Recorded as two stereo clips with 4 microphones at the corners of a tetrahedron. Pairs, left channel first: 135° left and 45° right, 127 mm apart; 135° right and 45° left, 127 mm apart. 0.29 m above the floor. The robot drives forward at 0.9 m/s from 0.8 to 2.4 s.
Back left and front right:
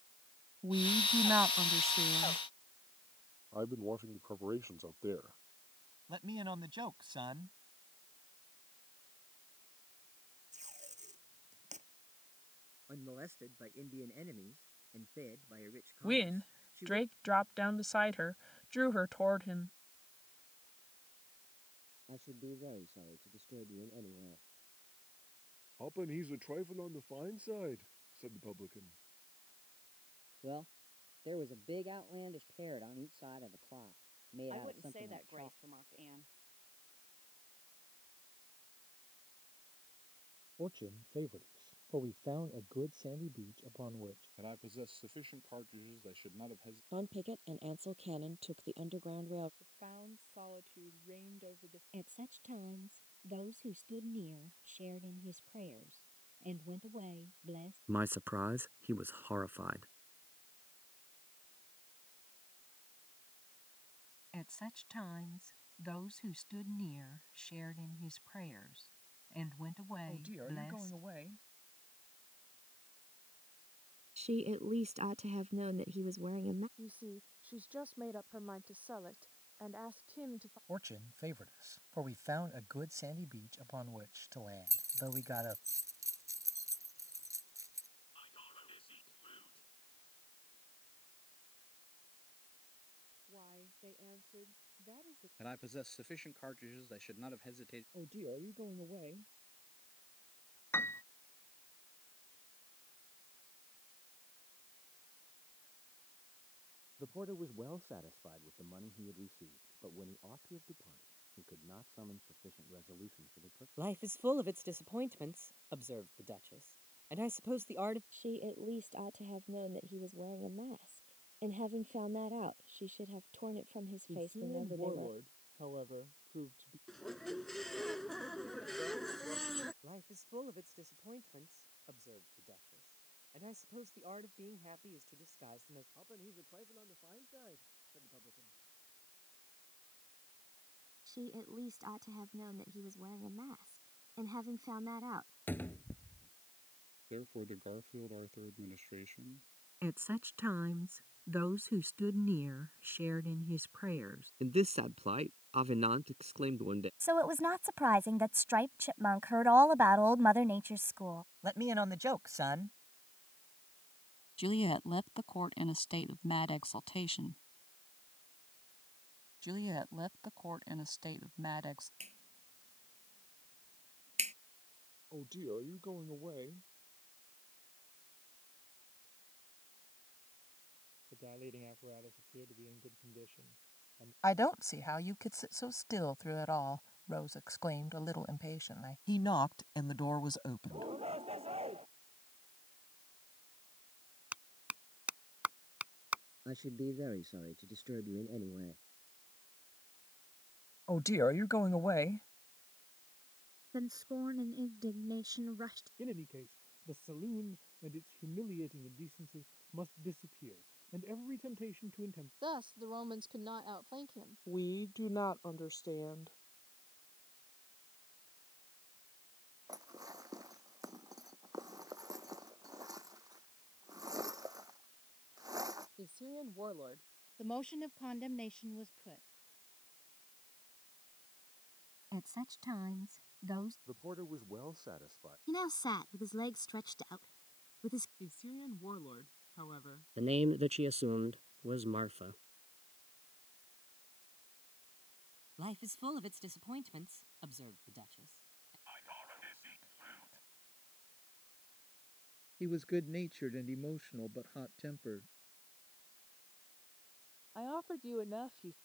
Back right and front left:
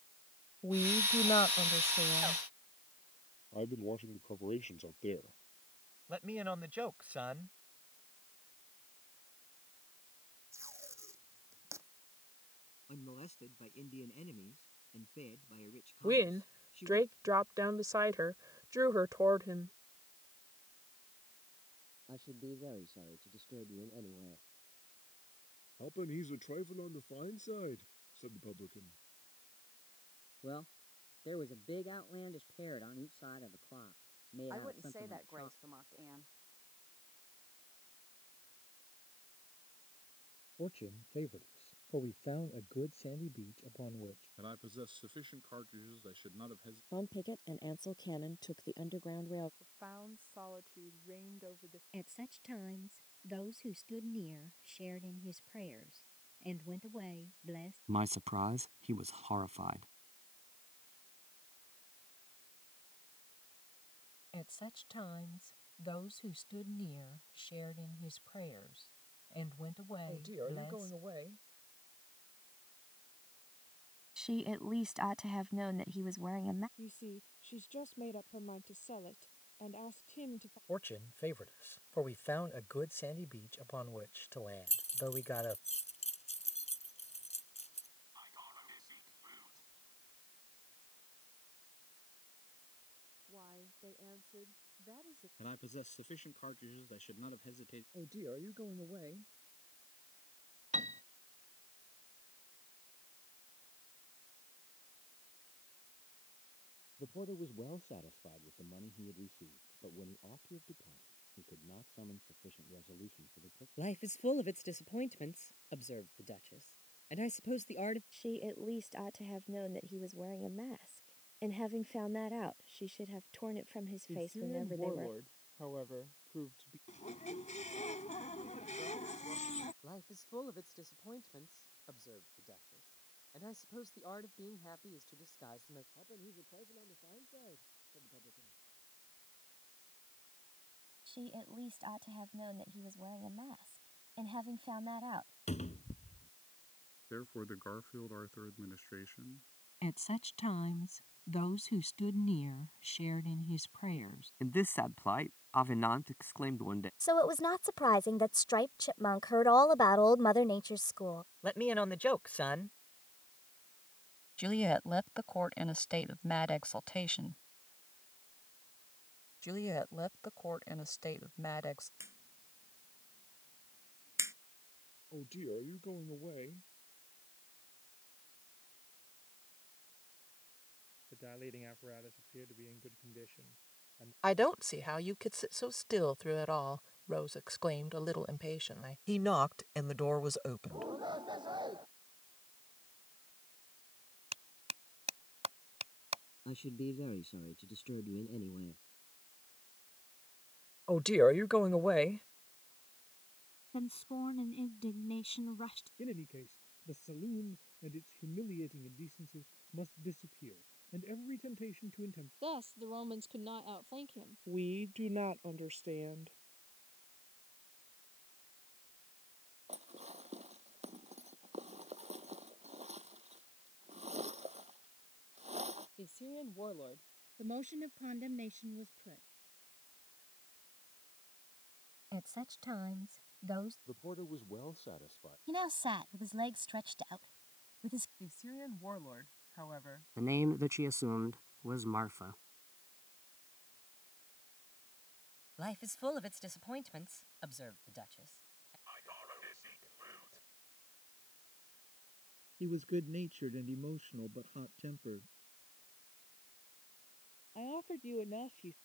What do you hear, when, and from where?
0.6 s a woman speaking: 75° right; by 2.5 s 150° right
3.5 s a man speaking: 110° right
6.1 s a man speaking: 25° right
10.5 s tape being pulled: 25° right
12.9 s a man speaking: 115° right
16.0 s a woman speaking: 50° left
22.1 s a man speaking: 15° right
25.8 s a man speaking: 125° right
30.4 s a man speaking: 90° right
34.5 s a woman speaking: 20° right
40.6 s a man speaking: 100° right
44.4 s a man speaking: straight ahead
46.9 s a woman speaking: 80° right
49.6 s a woman speaking: 30° right
51.9 s a woman speaking: 40° right
57.9 s a man speaking: 25° left
64.3 s a woman speaking: 145° right
70.1 s a man speaking: 25° left
74.2 s a woman speaking: 40° right
76.8 s a woman speaking: 125° right
80.7 s a man speaking: 80° right
84.7 s keys jangling: 110° right
88.2 s whispering: 100° left
93.3 s a woman speaking: 10° right
95.4 s a man speaking: 140° right
97.9 s a man speaking: 15° right
100.7 s a piano: 65° left
107.0 s a man speaking: 115° right
113.8 s a man speaking: 120° right
118.1 s a woman speaking: 40° right
124.1 s a woman speaking: 45° right
126.9 s a squeak: 140° right
129.8 s a man speaking: 75° right
135.9 s a man speaking: 125° right
141.1 s a woman speaking: 10° left
145.5 s a cupboard door: 150° right
147.1 s a man speaking: 70° right
149.8 s a woman speaking: 115° right
154.4 s a man speaking: 65° right
157.0 s a woman speaking: 105° right
161.4 s a man speaking: 70° right
164.4 s a woman speaking: 145° left
169.4 s a woman speaking: 80° right
172.0 s a clap: 25° right
175.1 s a man speaking: 105° right
181.1 s a man speaking: 45° right
184.2 s a woman speaking: 140° left
189.1 s a woman speaking: 135° left
190.7 s a shout: 10° right
194.3 s a clap: 30° left
196.4 s a man speaking: 105° right
200.9 s a man speaking: 145° left
203.7 s a woman speaking: 105° right
206.0 s a man speaking: 115° right
212.4 s a woman speaking: 5° left
214.5 s a woman speaking: 75° left
219.7 s dishes clattering: 15° left
226.0 s a woman speaking: 95° right
227.4 s a woman speaking: 50° left
232.1 s a woman speaking: straight ahead
233.9 s a man speaking: 100° right
235.5 s a woman speaking: 85° left
238.2 s a woman speaking: 165° left
240.2 s a man speaking: 20° right
245.6 s a man speaking: 50° right
248.9 s whispering: 10° left
252.6 s a man speaking: 45° left
257.6 s a woman speaking: 130° right